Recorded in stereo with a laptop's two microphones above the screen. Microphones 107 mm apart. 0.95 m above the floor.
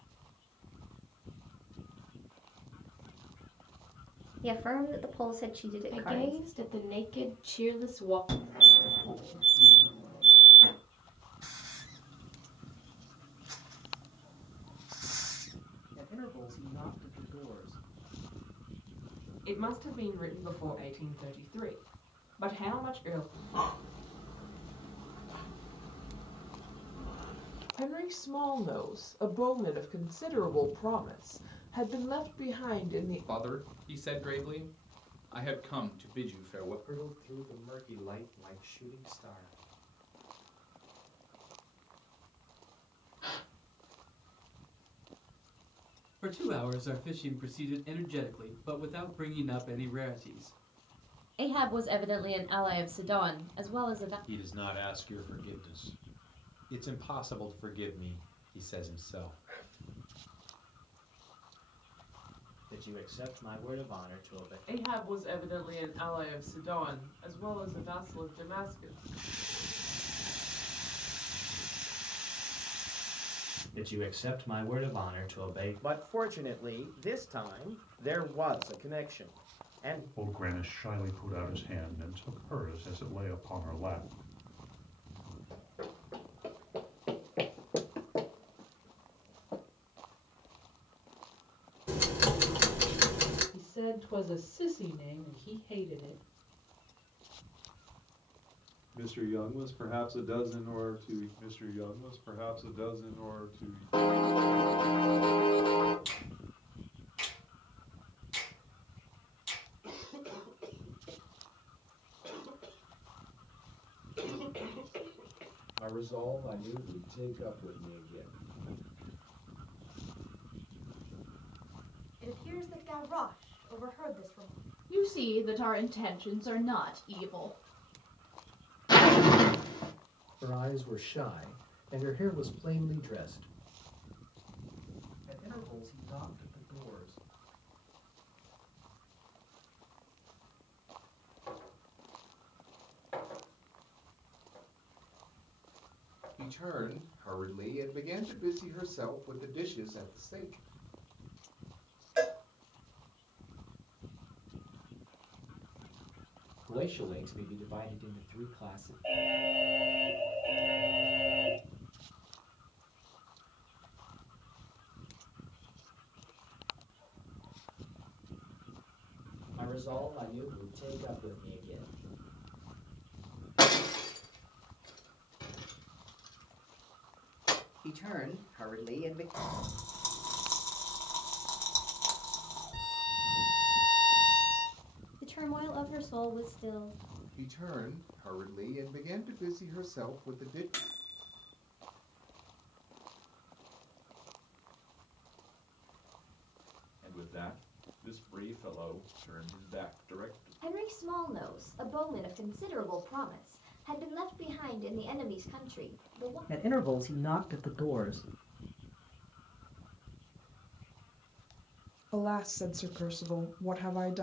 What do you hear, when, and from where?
4.4 s a woman speaking: 15° right (ahead or behind), 0.6 m
5.9 s a woman speaking: 75° left (ahead or behind), 1.2 m
8.3 s a fire alarm: 35° left (ahead or behind), 1.4 m
11.4 s a hiss: 35° right (ahead or behind), 1.0 m
15.9 s a man speaking: 35° left (ahead or behind), 0.8 m
19.4 s a woman speaking: 55° left (ahead or behind), 1.2 m
23.3 s breathing: 55° left (ahead or behind), 0.8 m
27.8 s a woman speaking: 35° left (ahead or behind), 0.5 m
33.3 s a man speaking: centre (ahead or behind), 0.8 m
36.9 s a man speaking: 25° left (ahead or behind), 1.0 m
43.2 s a gasp: 40° left (ahead or behind), 0.8 m
46.2 s a man speaking: centre (ahead or behind), 1.4 m
51.4 s a woman speaking: 60° right (ahead or behind), 0.6 m
54.3 s a man speaking: 45° left (ahead or behind), 0.6 m
59.5 s whispering: 20° right (ahead or behind), 0.7 m
62.7 s a man speaking: 40° right (ahead or behind), 1.1 m
64.7 s a woman speaking: 50° left (ahead or behind), 1.2 m
69.1 s a running tap: 10° right (ahead or behind), 0.5 m
73.8 s a man speaking: 55° right (ahead or behind), 1.2 m
75.8 s a man speaking: 30° right (ahead or behind), 0.6 m
80.2 s a man speaking: 10° right (ahead or behind), 1.3 m
85.5 s running footsteps: 45° right (ahead or behind), 1.3 m; by 89.6 s 55° left (ahead or behind), 1.6 m
91.9 s ticking: 20° right (ahead or behind), 0.6 m
93.5 s a woman speaking: 60° left (ahead or behind), 1.2 m
98.9 s a man speaking: 20° right (ahead or behind), 0.9 m
101.4 s a man speaking: 10° left (ahead or behind), 0.7 m
103.9 s a piano: 55° left (ahead or behind), 0.6 m
106.0 s a finger snap: 5° left (ahead or behind), 1.3 m
109.8 s a cough: 10° right (ahead or behind), 0.7 m
115.8 s a man speaking: 60° left (ahead or behind), 1.4 m
122.2 s a woman speaking: centre (ahead or behind), 1.4 m
124.9 s a woman speaking: 45° left (ahead or behind), 0.6 m
128.9 s a zipper: 40° left (ahead or behind), 0.6 m
130.4 s a man speaking: 50° left (ahead or behind), 0.9 m
135.3 s a man speaking: 15° right (ahead or behind), 1.1 m
141.5 s a clink: 15° left (ahead or behind), 1.0 m
146.4 s a man speaking: 60° right (ahead or behind), 1.0 m
152.2 s a cowbell: 10° right (ahead or behind), 1.2 m
156.7 s a man speaking: 55° right (ahead or behind), 1.4 m
159.0 s an alarm: 10° right (ahead or behind), 1.2 m
169.6 s a man speaking: 70° right (ahead or behind), 1.0 m
173.6 s breaking glass: 40° left (ahead or behind), 0.5 m
177.8 s a man speaking: 10° left (ahead or behind), 1.1 m
179.3 s a pop: 25° left (ahead or behind), 0.5 m
182.7 s a violin: 40° left (ahead or behind), 1.2 m
185.2 s a woman speaking: 60° left (ahead or behind), 0.5 m
187.4 s a man speaking: 35° right (ahead or behind), 0.7 m
190.7 s a microwave: 20° left (ahead or behind), 0.8 m
197.0 s a man speaking: 25° left (ahead or behind), 0.9 m
200.6 s a woman speaking: 45° right (ahead or behind), 1.0 m
206.5 s a man speaking: 15° left (ahead or behind), 0.5 m
212.1 s a woman speaking: centre (ahead or behind), 0.7 m